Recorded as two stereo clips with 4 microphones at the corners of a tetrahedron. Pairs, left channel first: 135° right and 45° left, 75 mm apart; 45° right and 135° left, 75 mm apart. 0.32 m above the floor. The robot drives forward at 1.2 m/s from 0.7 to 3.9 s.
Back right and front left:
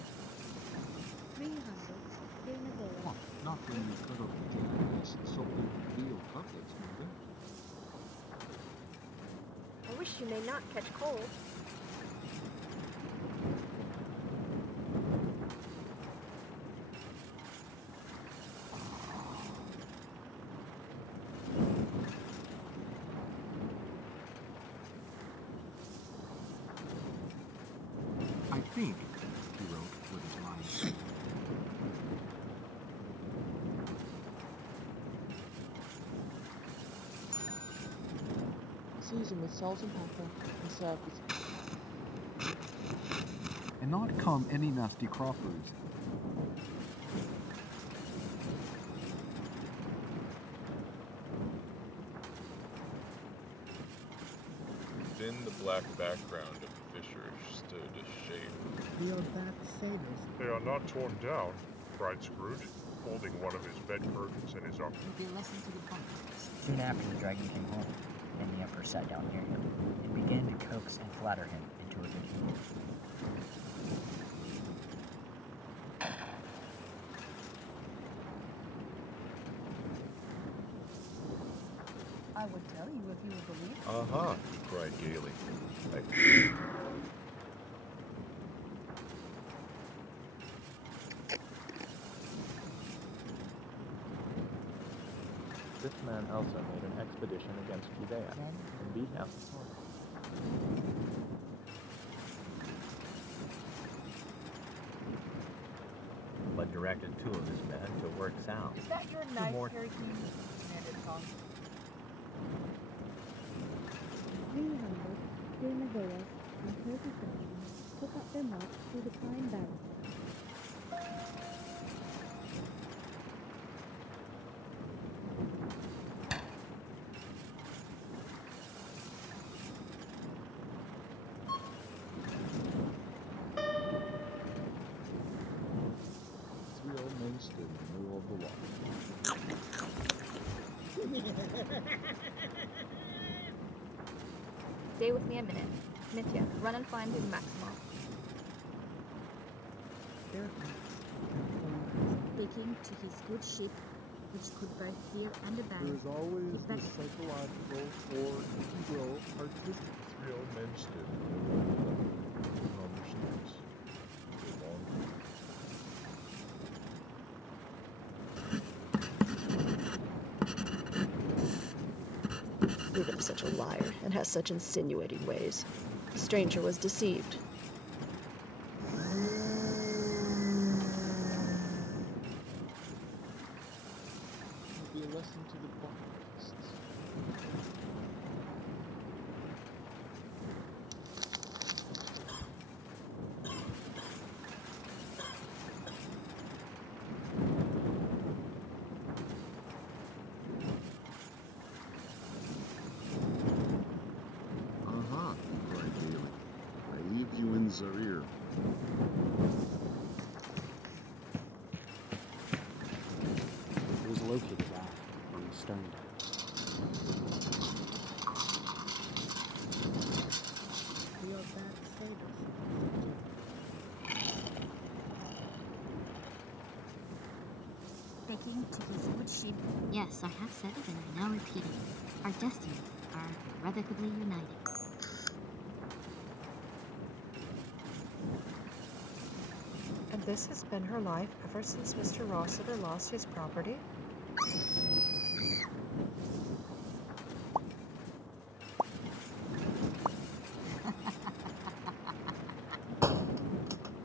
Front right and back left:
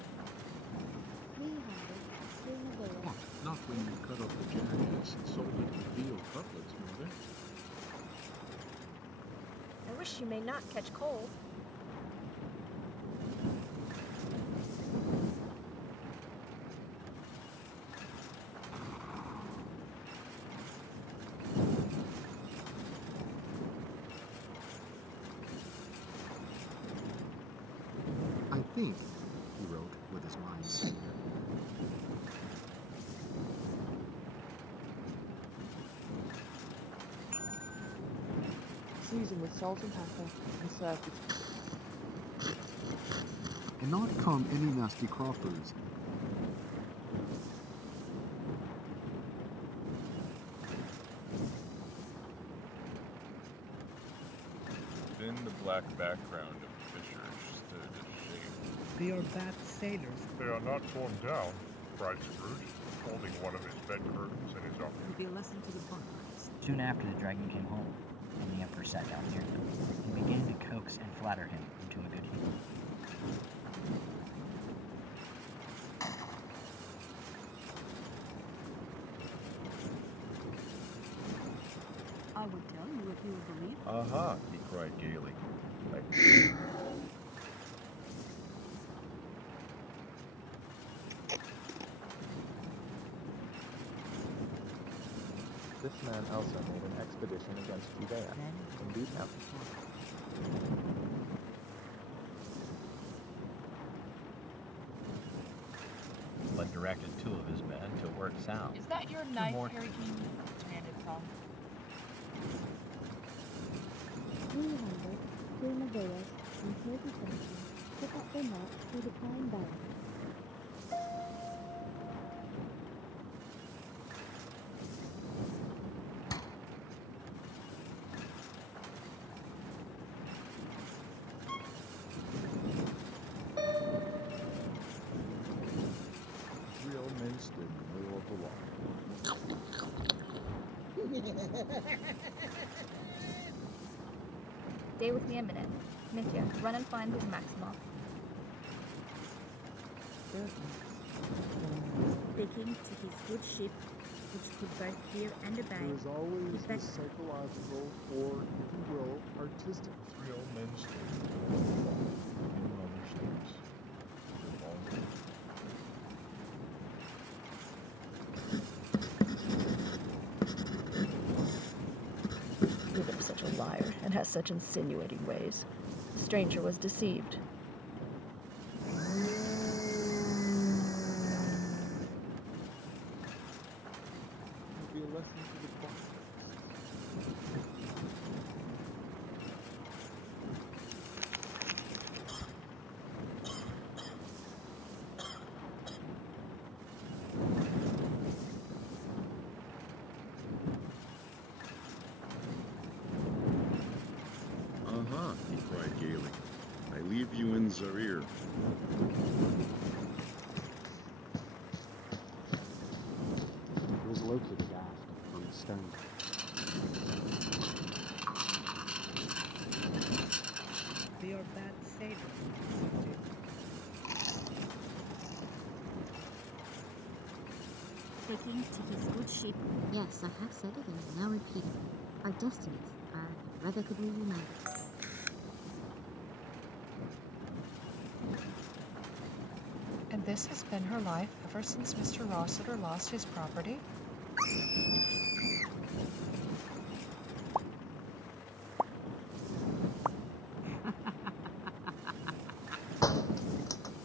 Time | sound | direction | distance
1.4 | a woman speaking | 140° left | ?
3.0 | a man speaking | 130° right | ?
9.9 | a woman speaking | 40° left | ?
18.7 | an explosion | 45° left | ?
28.5 | a man speaking | 110° left | ?
30.6 | a thud | 125° left | ?
37.3 | a bell | 165° right | ?
39.0 | a woman speaking | 60° left | ?
41.3 | scissors | 130° left | ?
43.8 | a man speaking | 165° left | ?
55.0 | a man speaking | 160° left | ?
59.0 | a man speaking | 50° left | ?
60.4 | a man speaking | 50° right | ?
65.0 | a man speaking | 5° left | ?
66.6 | a man speaking | 85° left | ?
76.0 | a gunshot | 20° right | ?
82.3 | a woman speaking | 85° left | ?
83.9 | a man speaking | 155° left | ?
86.1 | a hiss | 70° right | ?
91.1 | tape being pulled | 90° left | ?
95.8 | a man speaking | 115° left | ?
98.3 | a man speaking | 10° left | ?
106.6 | a man speaking | 120° right | ?
108.7 | a woman speaking | 45° left | ?
114.5 | a woman speaking | 15° right | ?
120.9 | a piano | 10° left | ?
126.3 | a door slam | 30° right | ?
131.5 | a violin | 120° right | ?
133.6 | a piano | 135° left | ?
136.7 | a man speaking | 125° right | ?
139.2 | chewing | 140° left | ?
141.0 | laughter | 170° left | ?
145.0 | a woman speaking | 95° left | ?
150.3 | a woman speaking | 170° left | ?
152.4 | a woman speaking | 15° left | ?
155.8 | a man speaking | 105° left | ?
160.0 | a man speaking | 100° left | ?
168.4 | writing | 35° right | ?
172.9 | a woman speaking | 125° left | ?
178.8 | a blender | 10° right | ?
184.7 | a man speaking | 70° left | ?
190.9 | crumpling | 75° left | ?
192.3 | a cough | 125° right | ?
204.8 | a man speaking | 125° right | ?
210.2 | running footsteps | 5° left | ?
214.0 | a man speaking | 30° right | ?
216.2 | dripping | 60° left | ?
221.2 | a man speaking | 55° left | ?
223.9 | chewing | 75° right | ?
228.3 | a woman speaking | 175° right | ?
229.9 | a woman speaking | 145° left | ?
234.7 | a camera shutter | 165° right | ?
240.1 | a woman speaking | 150° right | ?
244.4 | a scream | straight behind | ?
247.6 | a pop | 75° left | ?
250.6 | laughter | 75° left | ?
253.0 | a door slam | 5° right | ?